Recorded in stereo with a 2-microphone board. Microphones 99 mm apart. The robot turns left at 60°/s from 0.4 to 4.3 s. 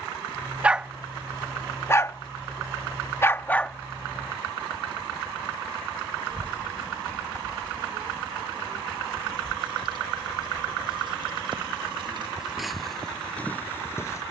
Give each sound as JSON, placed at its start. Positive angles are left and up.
{"t": 0.6, "sound": "a dog barking", "side_deg": -15}
{"t": 6.3, "sound": "a child speaking", "side_deg": -50}
{"t": 12.4, "sound": "footsteps", "side_deg": -5}